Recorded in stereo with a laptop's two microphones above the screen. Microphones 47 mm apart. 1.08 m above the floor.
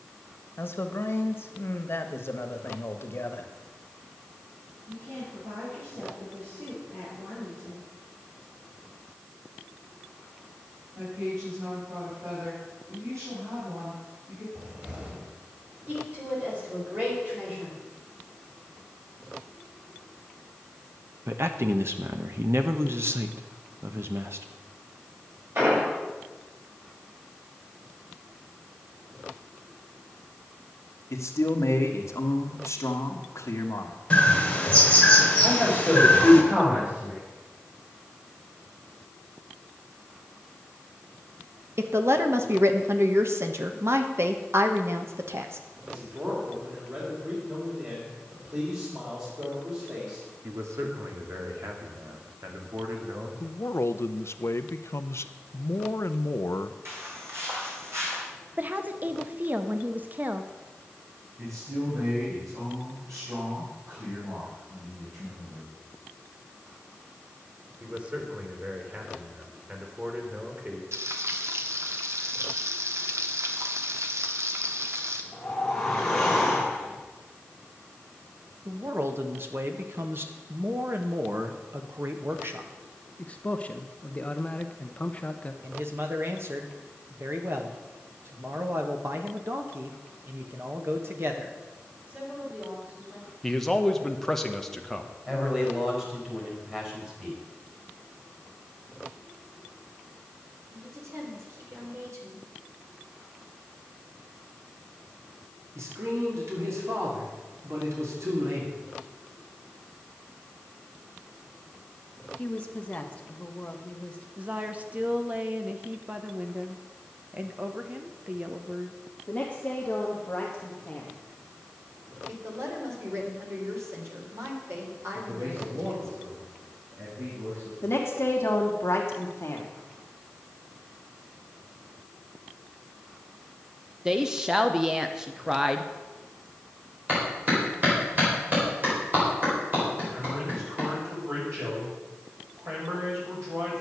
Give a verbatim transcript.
As for brains, mm, that is another thing altogether. You can't provide yourself with a suit at Warmington. My page is not without a feather. You shall have one. You could speak to it as to a great treasure. By acting in this manner, he never loses sight of his master. It still made its own strong, clear mark. I have still two comments to make. If the letter must be written under your censure, my faith, I renounce the task. As Oracle had read the brief note within, a pleased smile spread over his face. He was certainly a very happy man, and the boarded note. The world in this way becomes more and more. But how did Abel feel when he was killed? It still made its own strong, clear mark on the eternal earth. He was certainly a very happy man, and afforded no occasion. The world in this way becomes more and more a great workshop. Expulsion of the automatic and pump shotgun. And his mother answered, very well. Tomorrow I will buy him a donkey, and you can all go together. Several of the officers. He has always been pressing us to come. Everly launched into an impassioned speech. But determined to keep young Major. He screamed to his father, but it was too late. He was possessed of a worldly wisdom. Desire still lay in a heap by the window, and over him the yellow bird. The next day dawned bright and fair. If the letter must be written under your censure, my faith, I renounce the task. The next day dawned bright and fair. Days shall be, Aunt, she cried. Cranberries were dried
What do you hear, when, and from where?
0.6 s a man speaking: 55° left (ahead or behind), 1.3 m
4.9 s a woman speaking: 55° right (ahead or behind), 3.5 m
10.9 s a woman speaking: 85° right, 5.5 m
14.6 s a cupboard door: 35° right (ahead or behind), 3.5 m
15.9 s a woman speaking: 35° right (ahead or behind), 3.5 m
21.3 s a man speaking: 60° right (ahead or behind), 1.1 m
25.6 s an explosion: 60° right (ahead or behind), 6.5 m
31.1 s a man speaking: 85° left, 1.4 m
34.1 s a bird: 30° left (ahead or behind), 1.4 m
35.4 s a man speaking: 25° right (ahead or behind), 5 m
41.8 s a woman speaking: 65° right (ahead or behind), 1.2 m
45.9 s a man speaking: 50° right (ahead or behind), 3.5 m
50.4 s a man speaking: 85° right, 2 m
53.4 s a man speaking: 65° left (ahead or behind), 0.6 m
56.9 s footsteps: 65° right (ahead or behind), 3.5 m
58.6 s a woman speaking: 40° right (ahead or behind), 0.9 m
61.4 s a man speaking: 80° right, 4.5 m
67.8 s a man speaking: 40° right (ahead or behind), 3 m
70.9 s frying: 70° right (ahead or behind), 1.1 m
75.3 s a whoosh: 5° left (ahead or behind), 1.9 m
78.7 s a man speaking: 55° right (ahead or behind), 1.3 m
83.2 s a man speaking: 30° left (ahead or behind), 0.8 m
85.6 s a man speaking: 55° right (ahead or behind), 1.5 m
92.1 s a woman speaking: 30° right (ahead or behind), 3 m
93.4 s a man speaking: 10° left (ahead or behind), 0.9 m
95.3 s a man speaking: 15° right (ahead or behind), 4 m
100.7 s a woman speaking: 75° right (ahead or behind), 3.5 m
105.8 s a man speaking: 75° right (ahead or behind), 3 m
112.4 s a woman speaking: 30° left (ahead or behind), 0.9 m
114.4 s a woman speaking: 30° right (ahead or behind), 0.8 m
119.3 s a woman speaking: 25° left (ahead or behind), 1.2 m
122.3 s a woman speaking: 70° right (ahead or behind), 3 m
125.1 s a man speaking: 55° right (ahead or behind), 2.5 m
127.8 s a woman speaking: 65° left (ahead or behind), 1.6 m
134.1 s a woman speaking: 10° right (ahead or behind), 0.6 m
137.1 s a clap: 40° right (ahead or behind), 4 m
140.1 s a man speaking: 70° right (ahead or behind), 6.5 m